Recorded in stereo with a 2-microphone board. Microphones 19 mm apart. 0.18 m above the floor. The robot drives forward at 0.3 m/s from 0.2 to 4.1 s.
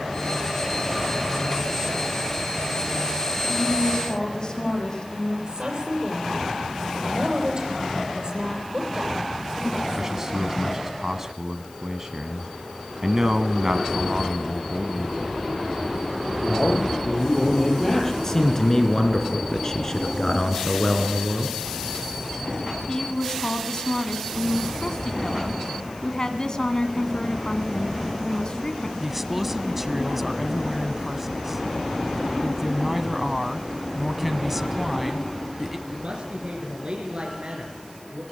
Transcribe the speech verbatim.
Possible with the glacier. I know not too long ago. It seemed to me wonderful that she should have got on so well in the world. He was called the smartest and most trusty fellow, who had this honor conferred upon him the most frequently. The explosive materials are everywhere in Parsons, but there neither are, nor can be supplied. It must behave in a ladylike manner.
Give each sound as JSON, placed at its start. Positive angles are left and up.
{"t": 3.5, "sound": "a woman speaking", "side_deg": 40, "distance_m": 9.0}
{"t": 5.5, "sound": "a woman speaking", "side_deg": -40, "distance_m": 7.0}
{"t": 10.0, "sound": "a man speaking", "side_deg": -25, "distance_m": 1.2}
{"t": 16.4, "sound": "a man speaking", "side_deg": 15, "distance_m": 5.0}
{"t": 18.2, "sound": "a man speaking", "side_deg": 25, "distance_m": 2.5}
{"t": 22.9, "sound": "a woman speaking", "side_deg": 35, "distance_m": 1.8}
{"t": 29.0, "sound": "a man speaking", "side_deg": -10, "distance_m": 1.0}
{"t": 35.9, "sound": "a woman speaking", "side_deg": -55, "distance_m": 3.5}